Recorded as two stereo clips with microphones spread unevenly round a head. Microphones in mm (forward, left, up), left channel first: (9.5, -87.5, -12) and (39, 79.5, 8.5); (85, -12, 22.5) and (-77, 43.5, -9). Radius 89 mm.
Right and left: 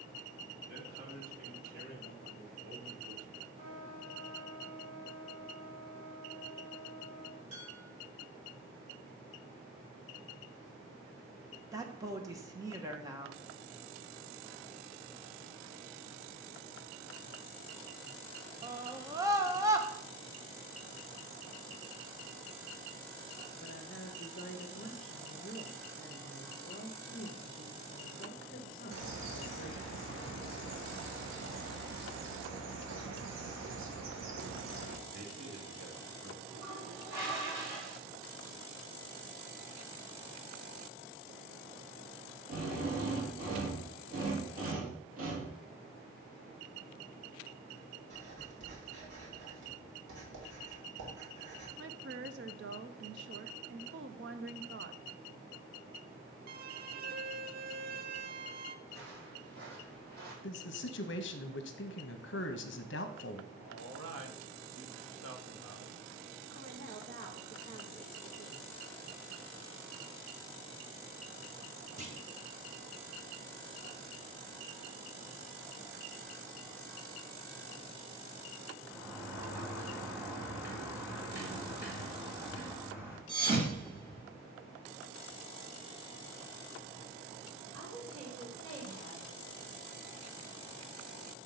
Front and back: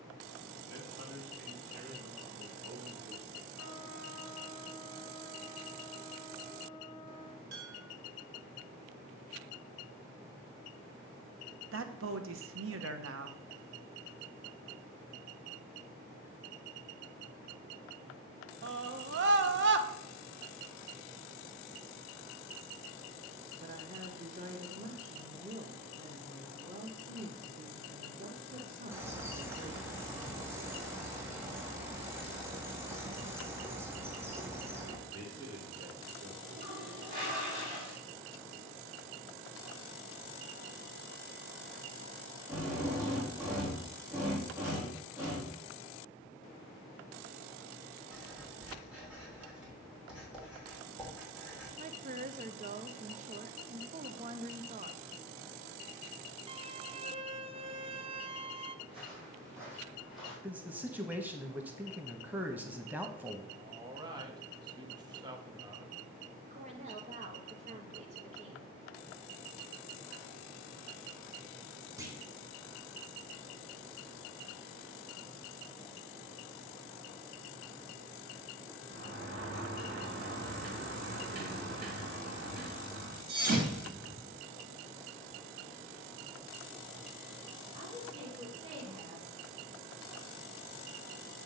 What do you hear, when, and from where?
0.7 s a man speaking: 130° left, 3.5 m; by 3.3 s 110° left, 1.4 m
3.6 s a trumpet: 100° left, 3.5 m
7.5 s dishes clattering: 130° left, 3.5 m
11.7 s a man speaking: 150° left, 1.0 m
18.6 s a scream: 155° left, 0.9 m
23.6 s a woman speaking: 145° right, 0.8 m
28.9 s a bird: 85° left, 1.4 m
35.1 s a man speaking: 85° left, 2 m
36.4 s a toilet flushing: 115° left, 5 m
42.5 s a drill: 85° left, 3.5 m
48.1 s writing: 75° left, 3 m
51.8 s a woman speaking: 115° left, 0.7 m
56.5 s a violin: 100° left, 0.5 m
58.9 s footsteps: 100° left, 4 m; by 60.3 s 60° left, 3.5 m
60.4 s a man speaking: 120° right, 0.9 m
63.5 s a man speaking: 95° left, 1.4 m
66.5 s a woman speaking: 105° left, 1.8 m
72.0 s a clunk: 85° left, 1.6 m
78.9 s a sliding door: 150° left, 1.8 m
83.3 s a thud: 130° left, 2 m
87.7 s a woman speaking: 100° left, 3.5 m